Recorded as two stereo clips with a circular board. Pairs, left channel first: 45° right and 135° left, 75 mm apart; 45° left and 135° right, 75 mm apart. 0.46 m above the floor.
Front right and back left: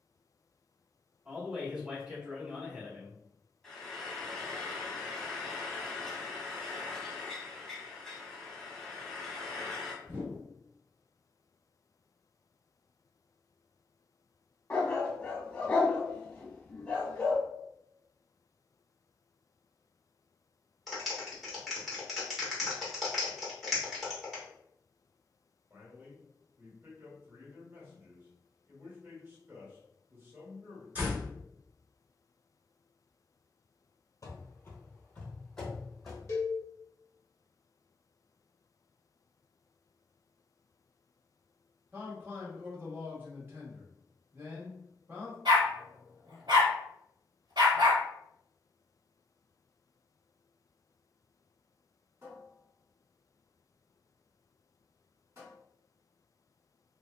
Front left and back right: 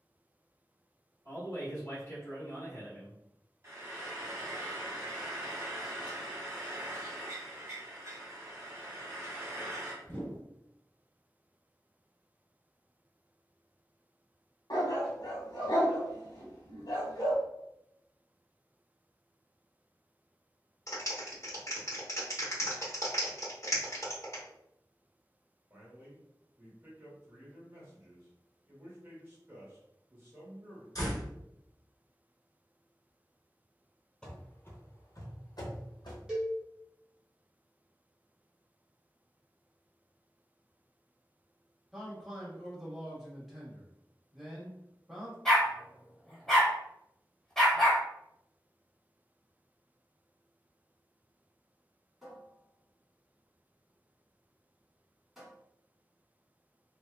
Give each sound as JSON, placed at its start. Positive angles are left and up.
{"t": 1.2, "sound": "a man speaking", "azimuth_deg": 60, "distance_m": 1.0}
{"t": 3.6, "sound": "frying", "azimuth_deg": -125, "distance_m": 1.0}
{"t": 10.0, "sound": "a whoosh", "azimuth_deg": 85, "distance_m": 1.1}
{"t": 14.7, "sound": "a dog barking", "azimuth_deg": 25, "distance_m": 0.7}
{"t": 20.9, "sound": "a clap", "azimuth_deg": 45, "distance_m": 1.0}
{"t": 25.7, "sound": "a man speaking", "azimuth_deg": -175, "distance_m": 1.3}
{"t": 30.9, "sound": "a door slam", "azimuth_deg": 70, "distance_m": 1.1}
{"t": 34.2, "sound": "running footsteps", "azimuth_deg": -30, "distance_m": 0.6}
{"t": 36.3, "sound": "a cowbell", "azimuth_deg": -60, "distance_m": 0.8}
{"t": 41.9, "sound": "a man speaking", "azimuth_deg": 140, "distance_m": 0.9}
{"t": 45.5, "sound": "a dog barking", "azimuth_deg": 130, "distance_m": 1.0}
{"t": 52.2, "sound": "a cupboard door", "azimuth_deg": 135, "distance_m": 1.6}